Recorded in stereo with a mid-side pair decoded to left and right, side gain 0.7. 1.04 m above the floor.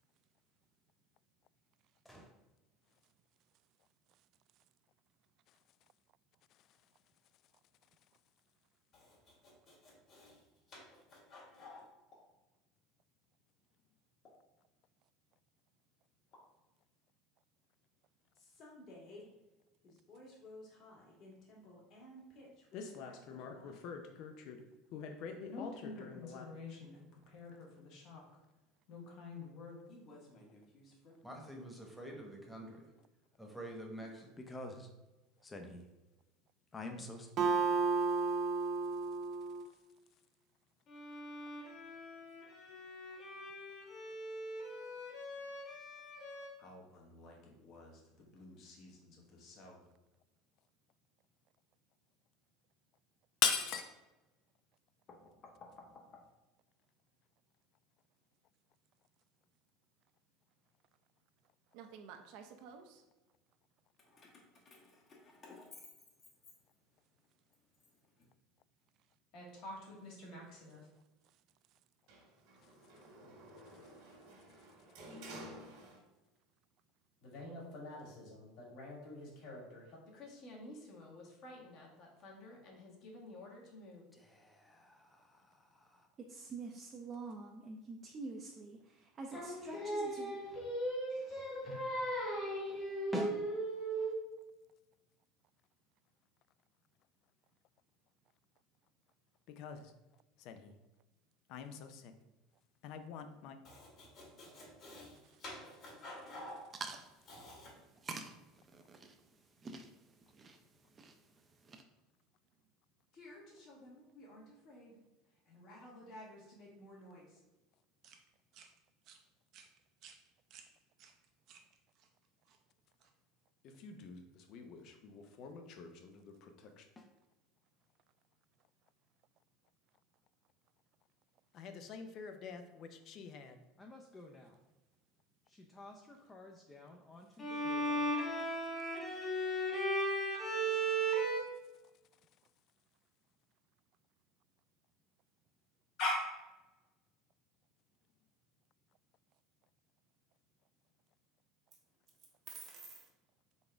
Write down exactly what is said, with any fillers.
Someday, his voice rose high in tempo and pitch. This last remark referred to Gertrude, who had greatly no altered during the Latin. Had prepared her for the shock. No kind word. He was my nephew's friend. Martha was afraid of the country, afraid of Mexico. Because, said he, I am so st- How unlike it was to the blue seasons of the South. Nothing much, I suppose. I have talked with Mister Maxima. The vein of fanaticism that ran through his character helped. The Cristianissimo was frightened at that thunder and has given the order to move. It sniffs long and continuously as it stretches its... Because, said he, I am so sick, and I want my... Here to show them we aren't afraid, and rattle the daggers to make more noise. If you do as we wish, we will form a church under the protection. I had the same fear of death which she had. I must go now. She tossed her cards down onto the table.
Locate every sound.
2.0 s a gunshot: 10° left, 1.2 m
8.9 s chopping: 45° left, 1.9 m
12.1 s a pop: 45° left, 1.6 m
18.4 s a woman speaking: 50° left, 1.9 m
22.7 s a woman speaking: 65° left, 0.5 m
25.5 s a woman speaking: 65° left, 1.5 m
29.9 s a woman speaking: 45° left, 1.5 m
31.2 s a man speaking: 5° left, 1.2 m
34.4 s a man speaking: 20° left, 0.7 m
37.4 s a guitar: 45° right, 0.9 m
40.9 s a violin: 50° left, 1.5 m
46.6 s a man speaking: 55° left, 1.3 m
53.4 s breaking glass: 60° left, 0.5 m
55.1 s knocking: 45° left, 0.8 m
61.7 s a woman speaking: 70° right, 0.7 m
64.0 s keys jangling: 40° left, 1.1 m
69.3 s a woman speaking: 65° left, 2 m
72.1 s a sliding door: 70° right, 1.6 m
77.2 s a man speaking: 65° left, 2 m
80.1 s a woman speaking: 55° left, 1.5 m
84.1 s whispering: 15° left, 0.8 m
86.2 s a woman speaking: 30° right, 0.6 m
89.3 s singing: 30° left, 1.7 m
93.1 s a snare drum: 5° right, 1.0 m
99.5 s a man speaking: 65° left, 0.5 m
103.7 s chopping: 50° left, 2.0 m
106.7 s chewing: 25° right, 0.5 m
113.1 s a woman speaking: 55° left, 1.6 m
118.0 s chewing: 55° right, 0.7 m
123.6 s a man speaking: 55° left, 0.8 m
127.0 s a snare drum: 20° left, 0.6 m
131.5 s a man speaking: 50° left, 0.6 m
133.8 s a woman speaking: 20° left, 0.6 m
137.4 s a violin: 15° left, 1.4 m
146.0 s a dog barking: 65° left, 1.9 m
151.7 s a dropped coin: 40° right, 1.1 m